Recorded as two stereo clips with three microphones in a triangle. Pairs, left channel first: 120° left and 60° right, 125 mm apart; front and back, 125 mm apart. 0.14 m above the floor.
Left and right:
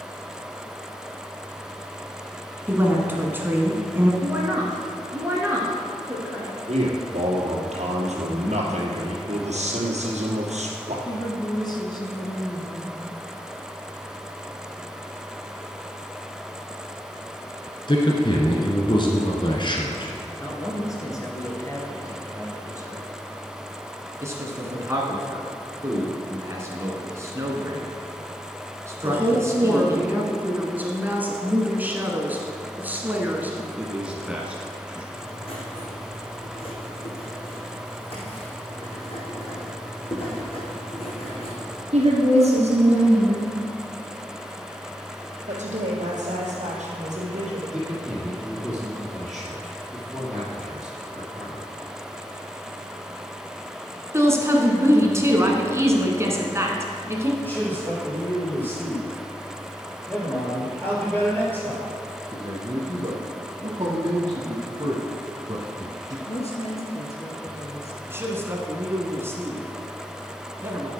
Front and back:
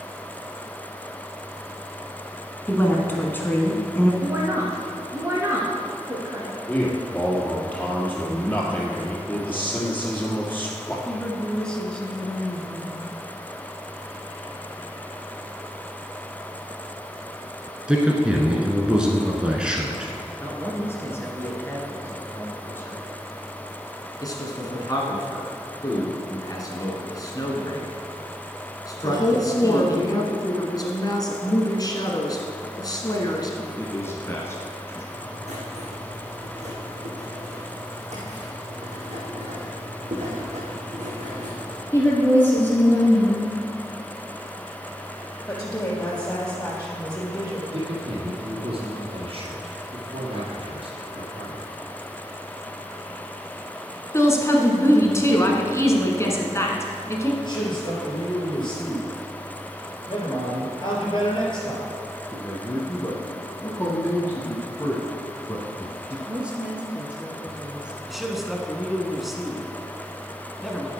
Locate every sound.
2.7 s a woman speaking: 30° right, 1.5 m
4.2 s a woman speaking: 125° right, 1.8 m
6.7 s a man speaking: 75° right, 3 m
11.1 s a woman speaking: 80° left, 1.5 m
17.9 s a man speaking: 100° left, 1.4 m
20.4 s a man speaking: 65° left, 2 m
24.2 s a man speaking: 15° right, 1.9 m
29.0 s a woman speaking: 5° left, 1.4 m
33.8 s a man speaking: 5° left, 1.1 m
35.1 s writing: 165° left, 4 m
41.9 s a woman speaking: 70° right, 3 m
45.5 s a woman speaking: 65° right, 3 m
47.7 s a man speaking: 150° right, 2.5 m
54.1 s a woman speaking: 30° right, 1.5 m
57.4 s a man speaking: 45° left, 3.5 m
62.3 s a man speaking: 50° right, 1.6 m
66.2 s a woman speaking: 100° left, 2 m
68.0 s a man speaking: 95° right, 1.4 m